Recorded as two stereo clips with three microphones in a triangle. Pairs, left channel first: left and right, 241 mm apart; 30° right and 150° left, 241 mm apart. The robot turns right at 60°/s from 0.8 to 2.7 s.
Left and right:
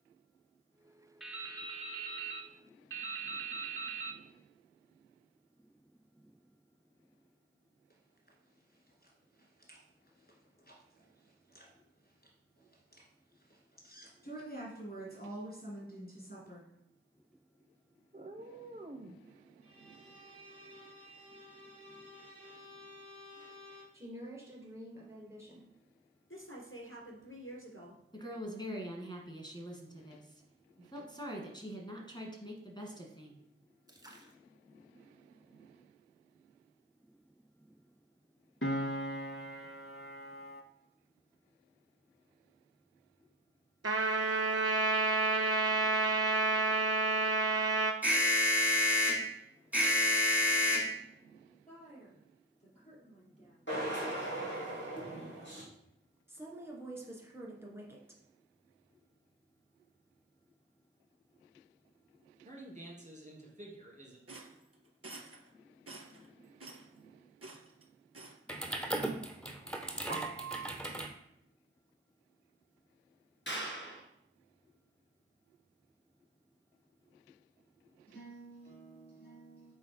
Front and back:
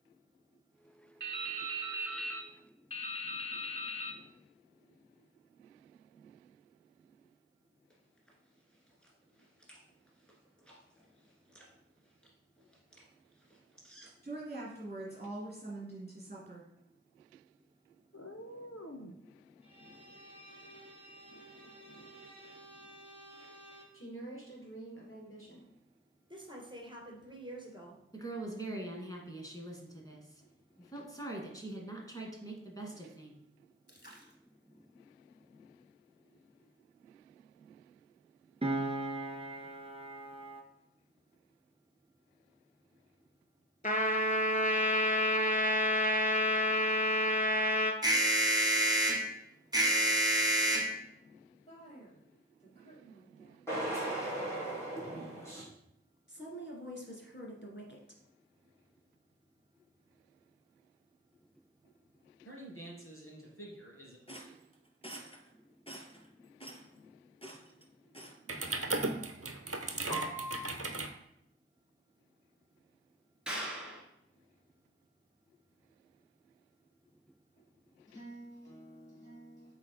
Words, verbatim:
Shortly afterwards, all were summoned in to supper. She nourished a dream of ambition. This, I say, happened three years ago. The girl was very unhappy as she listened to this. I felt sorry that she had not tried to make the best of things. Was heard at the wicket. Turning dances into figure is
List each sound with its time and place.
1.2 s dripping: straight behind, 0.6 m; by 4.2 s 90° right, 0.6 m
7.9 s chewing: 55° left, 1.5 m
14.2 s a woman speaking: 110° left, 2 m
18.1 s a cat meowing: 30° right, 1.1 m
19.6 s a violin: 95° right, 2 m
23.9 s a woman speaking: 10° right, 3 m
26.3 s a woman speaking: 85° left, 2 m
28.1 s a woman speaking: 35° left, 1.4 m
33.9 s a splash: 20° right, 1.1 m
38.6 s a piano: 90° left, 0.7 m
43.8 s a trumpet: 85° right, 0.7 m
48.0 s an alarm: 165° right, 1.5 m
51.7 s a woman speaking: 30° left, 3.5 m
53.7 s a drill: 50° left, 3.5 m
56.3 s a woman speaking: 10° right, 1.7 m
62.5 s a man speaking: 35° right, 2.5 m
64.3 s a rattle: 95° right, 0.9 m
68.5 s typing on a keyboard: 175° left, 0.8 m
70.1 s a piano: 45° left, 1.0 m
73.5 s a clap: 65° left, 1.7 m
78.1 s a guitar: 45° left, 4 m